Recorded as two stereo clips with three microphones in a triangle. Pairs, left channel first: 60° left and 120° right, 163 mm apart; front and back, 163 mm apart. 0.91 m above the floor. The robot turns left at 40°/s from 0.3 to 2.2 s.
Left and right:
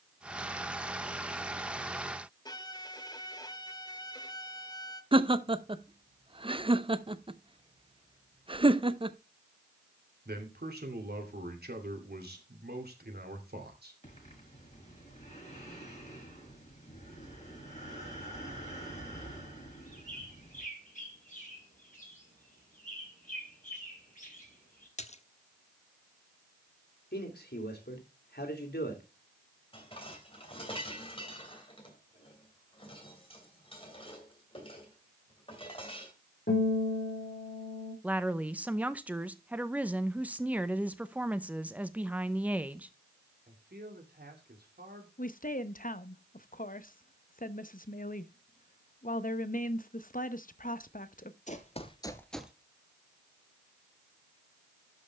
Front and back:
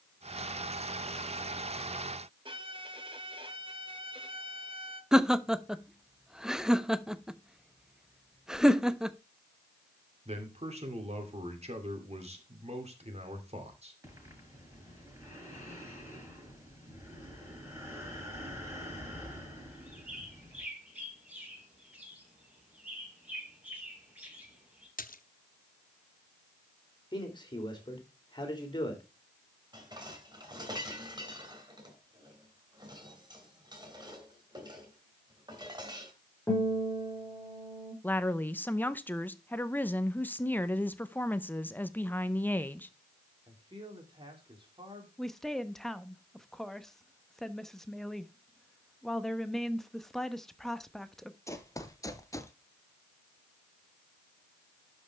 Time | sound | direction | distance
2.5 | a violin | 125° left | 1.1 m
5.1 | laughter | 95° right | 0.7 m
10.2 | a man speaking | 130° right | 2.5 m
14.0 | breathing | 105° left | 6.5 m
19.6 | a bird | 100° left | 6 m
25.0 | a splash | 20° left | 0.7 m
27.1 | a man speaking | 60° left | 3 m
29.7 | dishes clattering | 115° left | 3 m
36.5 | a guitar | 80° left | 5.5 m
38.0 | a woman speaking | 55° right | 0.7 m
43.5 | a man speaking | 120° right | 3 m
45.2 | a woman speaking | 85° left | 0.8 m
51.5 | running footsteps | 65° left | 1.2 m